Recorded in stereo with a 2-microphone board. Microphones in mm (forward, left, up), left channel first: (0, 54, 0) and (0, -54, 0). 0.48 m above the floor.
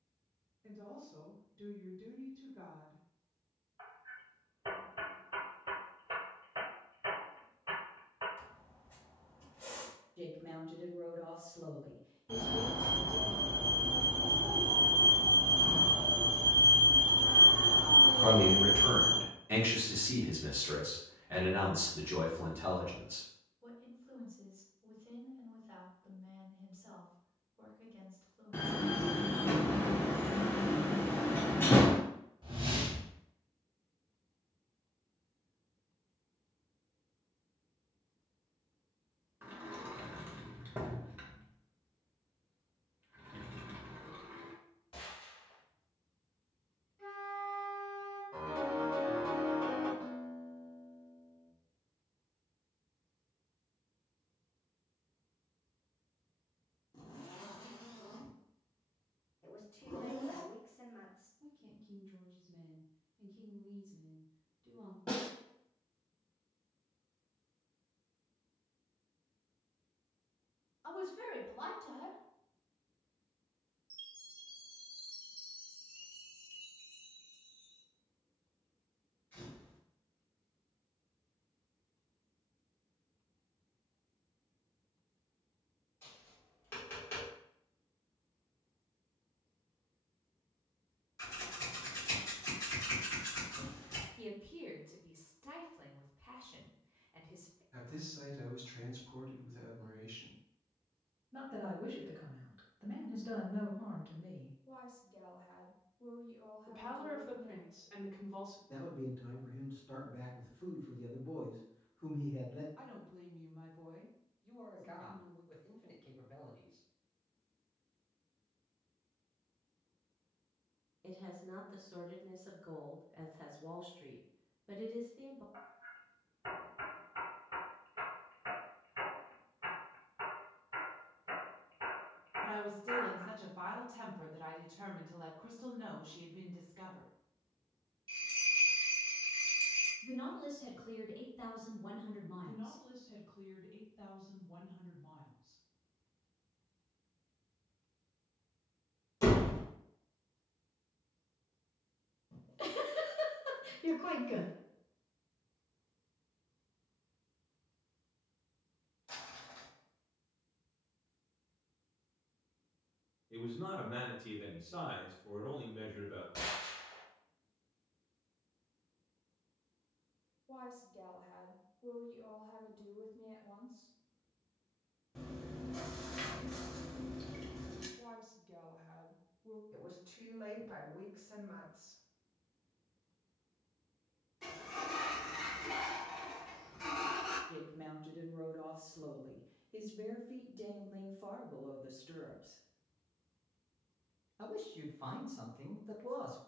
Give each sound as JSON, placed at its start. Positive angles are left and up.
{"t": 0.6, "sound": "a woman speaking", "side_deg": -40, "distance_m": 1.8}
{"t": 3.8, "sound": "hammering", "side_deg": -55, "distance_m": 1.1}
{"t": 8.4, "sound": "a squeak", "side_deg": 20, "distance_m": 1.1}
{"t": 10.2, "sound": "a woman speaking", "side_deg": -20, "distance_m": 1.2}
{"t": 12.3, "sound": "a fire alarm", "side_deg": 25, "distance_m": 2.0}
{"t": 18.2, "sound": "a man speaking", "side_deg": -20, "distance_m": 0.8}
{"t": 23.6, "sound": "a woman speaking", "side_deg": -20, "distance_m": 1.4}
{"t": 28.5, "sound": "a door slam", "side_deg": 20, "distance_m": 0.5}
{"t": 32.4, "sound": "a whoosh", "side_deg": -55, "distance_m": 0.7}
{"t": 39.4, "sound": "a sliding door", "side_deg": -20, "distance_m": 0.6}
{"t": 44.9, "sound": "a gunshot", "side_deg": 60, "distance_m": 1.2}
{"t": 47.0, "sound": "a flute", "side_deg": 5, "distance_m": 1.3}
{"t": 48.3, "sound": "a piano", "side_deg": -25, "distance_m": 1.4}
{"t": 50.0, "sound": "a guitar", "side_deg": 15, "distance_m": 0.6}
{"t": 56.9, "sound": "a zipper", "side_deg": 45, "distance_m": 0.9}
{"t": 59.4, "sound": "a woman speaking", "side_deg": 25, "distance_m": 1.1}
{"t": 61.4, "sound": "a woman speaking", "side_deg": -50, "distance_m": 1.2}
{"t": 65.1, "sound": "a snare drum", "side_deg": 10, "distance_m": 1.6}
{"t": 70.8, "sound": "a woman speaking", "side_deg": 30, "distance_m": 1.6}
{"t": 73.9, "sound": "a chime", "side_deg": -50, "distance_m": 0.9}
{"t": 79.3, "sound": "a camera shutter", "side_deg": 20, "distance_m": 1.3}
{"t": 86.0, "sound": "tapping", "side_deg": 25, "distance_m": 1.4}
{"t": 91.2, "sound": "scissors", "side_deg": 30, "distance_m": 1.6}
{"t": 94.2, "sound": "a woman speaking", "side_deg": -20, "distance_m": 0.9}
{"t": 97.7, "sound": "a man speaking", "side_deg": -30, "distance_m": 1.6}
{"t": 101.3, "sound": "a woman speaking", "side_deg": -20, "distance_m": 0.9}
{"t": 104.7, "sound": "a woman speaking", "side_deg": 45, "distance_m": 1.2}
{"t": 106.7, "sound": "a woman speaking", "side_deg": -5, "distance_m": 1.2}
{"t": 108.7, "sound": "a man speaking", "side_deg": 25, "distance_m": 1.4}
{"t": 112.8, "sound": "a woman speaking", "side_deg": -5, "distance_m": 1.3}
{"t": 114.4, "sound": "a man speaking", "side_deg": 10, "distance_m": 1.3}
{"t": 121.0, "sound": "a woman speaking", "side_deg": -15, "distance_m": 0.8}
{"t": 125.5, "sound": "hammering", "side_deg": -50, "distance_m": 1.7}
{"t": 132.4, "sound": "a woman speaking", "side_deg": -40, "distance_m": 0.8}
{"t": 138.1, "sound": "a bell", "side_deg": -50, "distance_m": 0.6}
{"t": 140.0, "sound": "a woman speaking", "side_deg": 35, "distance_m": 1.8}
{"t": 142.4, "sound": "a woman speaking", "side_deg": 35, "distance_m": 1.7}
{"t": 149.2, "sound": "a door slam", "side_deg": 30, "distance_m": 0.9}
{"t": 152.3, "sound": "a giggle", "side_deg": 75, "distance_m": 0.7}
{"t": 159.1, "sound": "crumpling", "side_deg": 55, "distance_m": 1.2}
{"t": 163.3, "sound": "a man speaking", "side_deg": 10, "distance_m": 1.1}
{"t": 166.3, "sound": "a gunshot", "side_deg": 40, "distance_m": 1.7}
{"t": 170.5, "sound": "a woman speaking", "side_deg": 60, "distance_m": 1.2}
{"t": 175.2, "sound": "chewing", "side_deg": 5, "distance_m": 0.7}
{"t": 178.0, "sound": "a woman speaking", "side_deg": -10, "distance_m": 0.7}
{"t": 179.7, "sound": "a woman speaking", "side_deg": -20, "distance_m": 1.6}
{"t": 184.4, "sound": "a sliding door", "side_deg": 0, "distance_m": 0.7}
{"t": 187.5, "sound": "a woman speaking", "side_deg": -20, "distance_m": 0.8}
{"t": 194.4, "sound": "a man speaking", "side_deg": -25, "distance_m": 0.9}